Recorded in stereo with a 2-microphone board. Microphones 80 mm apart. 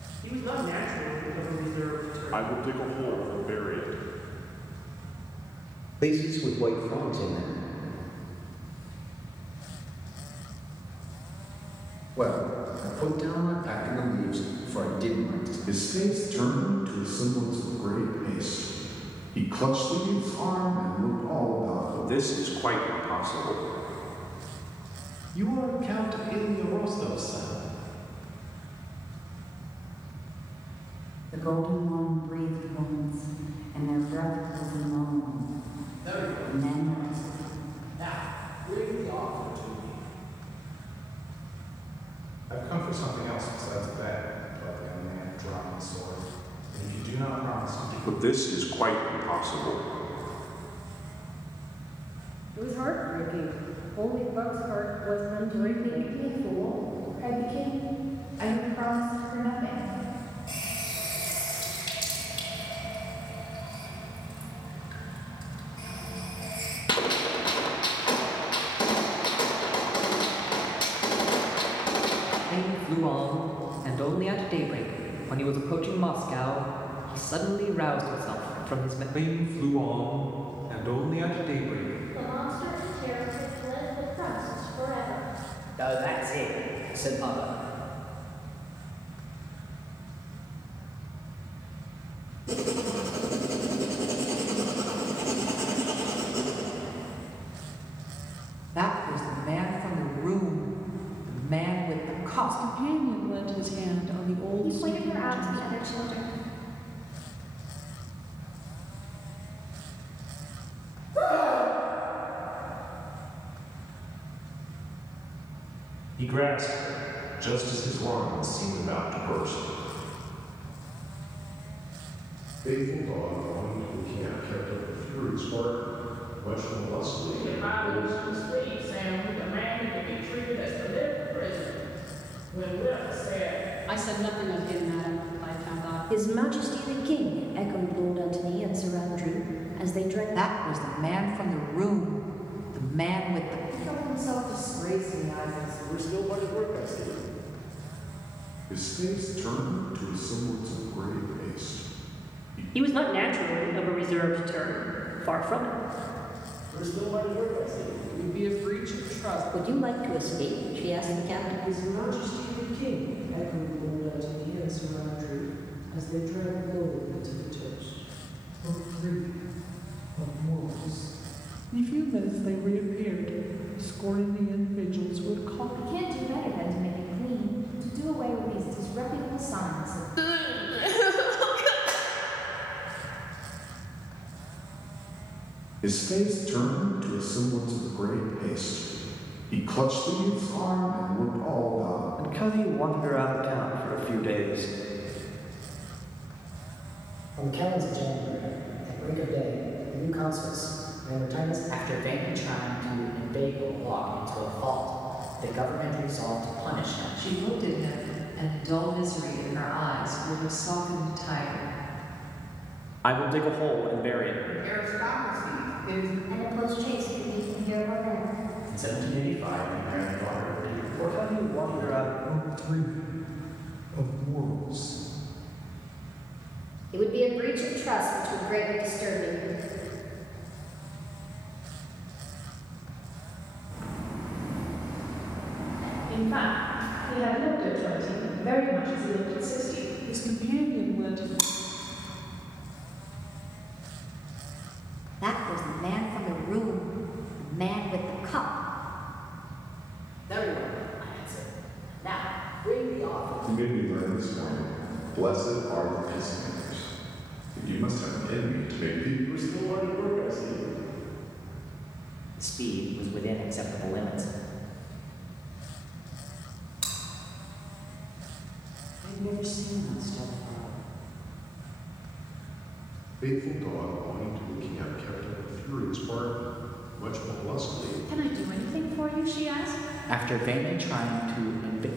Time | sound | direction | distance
0.2 | a man speaking | 50° right (ahead or behind) | 2 m
2.3 | a man speaking | 25° left (ahead or behind) | 0.7 m
6.0 | a man speaking | 40° left (ahead or behind) | 1.2 m
12.2 | a man speaking | 5° left (ahead or behind) | 1.6 m
15.7 | a man speaking | 15° right (ahead or behind) | 1.0 m
21.9 | a man speaking | 35° left (ahead or behind) | 0.9 m
25.3 | a man speaking | 10° right (ahead or behind) | 1.6 m
31.3 | a woman speaking | 10° left (ahead or behind) | 1.8 m
36.0 | a man speaking | 75° right (ahead or behind) | 2 m
42.5 | a man speaking | 60° right (ahead or behind) | 2 m
48.1 | a man speaking | 35° left (ahead or behind) | 0.7 m
52.6 | a woman speaking | 25° right (ahead or behind) | 0.7 m
55.5 | a woman speaking | 25° right (ahead or behind) | 2 m
60.5 | a running tap | 70° left (ahead or behind) | 1.1 m
66.9 | a gunshot | 70° left (ahead or behind) | 0.7 m
72.5 | a man speaking | 15° left (ahead or behind) | 0.7 m
79.1 | a man speaking | 25° right (ahead or behind) | 1.0 m
82.1 | a woman speaking | 50° right (ahead or behind) | 1.5 m
85.8 | a man speaking | 30° right (ahead or behind) | 1.2 m
92.5 | writing | 35° right (ahead or behind) | 0.6 m
98.8 | a woman speaking | 25° right (ahead or behind) | 0.9 m
102.4 | a woman speaking | 20° right (ahead or behind) | 0.7 m
104.6 | a woman speaking | 30° left (ahead or behind) | 1.0 m
111.2 | a scream | 20° left (ahead or behind) | 1.3 m
116.2 | a man speaking | 40° right (ahead or behind) | 1.8 m
122.6 | a man speaking | 55° right (ahead or behind) | 2.5 m
127.3 | a woman speaking | 30° left (ahead or behind) | 2.5 m
133.9 | a woman speaking | 10° right (ahead or behind) | 1.2 m
136.1 | a woman speaking | 10° right (ahead or behind) | 0.8 m
140.3 | a woman speaking | 5° right (ahead or behind) | 0.6 m
143.7 | a woman speaking | 40° right (ahead or behind) | 1.5 m
145.9 | a man speaking | 35° left (ahead or behind) | 1.0 m
148.7 | a man speaking | 20° right (ahead or behind) | 0.9 m
152.8 | a man speaking | 10° left (ahead or behind) | 0.8 m
156.7 | a man speaking | 45° right (ahead or behind) | 2.5 m
158.1 | a woman speaking | 5° right (ahead or behind) | 1.2 m
159.5 | a woman speaking | 20° right (ahead or behind) | 1.0 m
161.6 | a woman speaking | 55° right (ahead or behind) | 2 m
168.6 | a man speaking | 45° right (ahead or behind) | 2.5 m
171.7 | a woman speaking | 15° right (ahead or behind) | 0.8 m
175.8 | a woman speaking | 35° right (ahead or behind) | 0.9 m
180.2 | crying | 45° left (ahead or behind) | 0.5 m
181.9 | a clap | 20° right (ahead or behind) | 0.7 m
185.8 | a man speaking | 10° left (ahead or behind) | 0.9 m
192.2 | a man speaking | 20° left (ahead or behind) | 0.7 m
197.4 | a man speaking | 45° right (ahead or behind) | 2 m
201.7 | a man speaking | 45° right (ahead or behind) | 1.6 m
207.2 | a woman speaking | 45° left (ahead or behind) | 1.6 m
213.0 | a man speaking | 25° left (ahead or behind) | 0.6 m
214.4 | a man speaking | 45° right (ahead or behind) | 2 m
216.3 | a woman speaking | 50° right (ahead or behind) | 2 m
218.7 | a man speaking | 55° right (ahead or behind) | 2.5 m
220.9 | a man speaking | 15° left (ahead or behind) | 1.0 m
222.3 | a man speaking | 60° right (ahead or behind) | 1.2 m
226.9 | a woman speaking | 20° right (ahead or behind) | 1.1 m
233.7 | footsteps | 5° left (ahead or behind) | 1.4 m
236.1 | a woman speaking | 10° left (ahead or behind) | 1.9 m
240.1 | a woman speaking | 35° right (ahead or behind) | 1.1 m
241.4 | chewing | 50° left (ahead or behind) | 0.9 m
245.2 | a woman speaking | 5° left (ahead or behind) | 0.6 m
250.3 | a man speaking | 30° left (ahead or behind) | 1.4 m
253.5 | a man speaking | 50° right (ahead or behind) | 1.3 m
259.2 | a man speaking | 5° left (ahead or behind) | 2 m
262.4 | a man speaking | 35° left (ahead or behind) | 0.8 m
266.8 | chewing | 15° left (ahead or behind) | 1.1 m
269.0 | a woman speaking | 50° right (ahead or behind) | 1.6 m
273.2 | a man speaking | 10° left (ahead or behind) | 1.4 m
278.1 | a woman speaking | 30° right (ahead or behind) | 0.9 m
280.1 | a man speaking | 20° right (ahead or behind) | 0.6 m